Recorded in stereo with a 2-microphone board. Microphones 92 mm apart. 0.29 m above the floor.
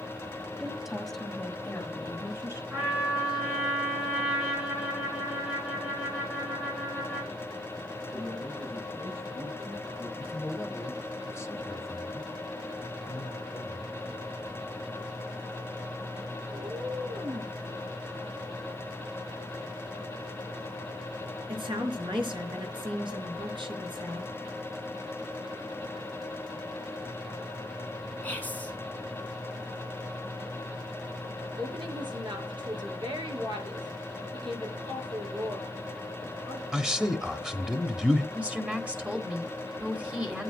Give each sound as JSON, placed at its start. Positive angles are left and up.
{"t": 0.6, "sound": "a woman speaking", "side_deg": -10, "distance_m": 1.9}
{"t": 2.7, "sound": "a trumpet", "side_deg": -10, "distance_m": 9.5}
{"t": 8.1, "sound": "a man speaking", "side_deg": -25, "distance_m": 9.0}
{"t": 10.2, "sound": "a man speaking", "side_deg": 30, "distance_m": 1.4}
{"t": 16.5, "sound": "a cat meowing", "side_deg": -75, "distance_m": 3.5}
{"t": 21.5, "sound": "a woman speaking", "side_deg": -65, "distance_m": 4.5}
{"t": 28.2, "sound": "whispering", "side_deg": 20, "distance_m": 3.0}
{"t": 31.6, "sound": "a woman speaking", "side_deg": -60, "distance_m": 5.0}
{"t": 36.7, "sound": "a man speaking", "side_deg": -5, "distance_m": 0.9}
{"t": 38.3, "sound": "a woman speaking", "side_deg": -15, "distance_m": 1.5}